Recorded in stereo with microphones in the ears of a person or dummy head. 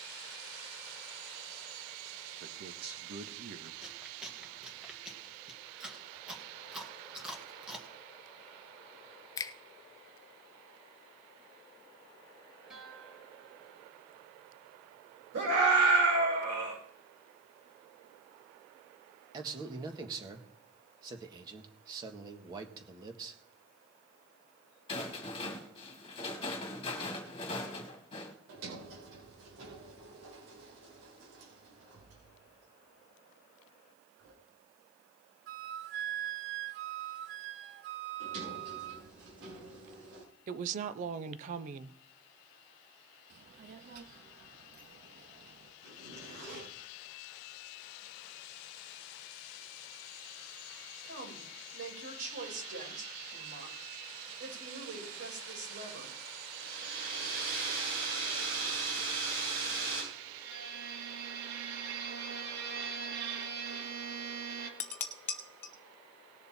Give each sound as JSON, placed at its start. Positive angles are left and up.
{"t": 2.4, "sound": "a man speaking", "side_deg": -55, "distance_m": 1.4}
{"t": 3.8, "sound": "chewing", "side_deg": 0, "distance_m": 1.9}
{"t": 9.4, "sound": "a finger snap", "side_deg": 20, "distance_m": 0.6}
{"t": 12.7, "sound": "a guitar", "side_deg": -5, "distance_m": 2.5}
{"t": 15.3, "sound": "a scream", "side_deg": -65, "distance_m": 6.0}
{"t": 19.3, "sound": "a man speaking", "side_deg": -20, "distance_m": 1.7}
{"t": 24.9, "sound": "a rattle", "side_deg": 30, "distance_m": 2.5}
{"t": 28.5, "sound": "a sliding door", "side_deg": -85, "distance_m": 4.0}
{"t": 35.5, "sound": "a flute", "side_deg": -60, "distance_m": 0.7}
{"t": 38.2, "sound": "a sliding door", "side_deg": -70, "distance_m": 6.5}
{"t": 40.5, "sound": "a woman speaking", "side_deg": -40, "distance_m": 0.8}
{"t": 43.3, "sound": "a child speaking", "side_deg": -45, "distance_m": 1.2}
{"t": 45.8, "sound": "a zipper", "side_deg": -75, "distance_m": 6.0}
{"t": 51.0, "sound": "a woman speaking", "side_deg": -70, "distance_m": 5.5}
{"t": 56.6, "sound": "a hair dryer", "side_deg": -75, "distance_m": 8.0}
{"t": 60.1, "sound": "a violin", "side_deg": -60, "distance_m": 2.0}
{"t": 64.8, "sound": "dishes clattering", "side_deg": 15, "distance_m": 0.7}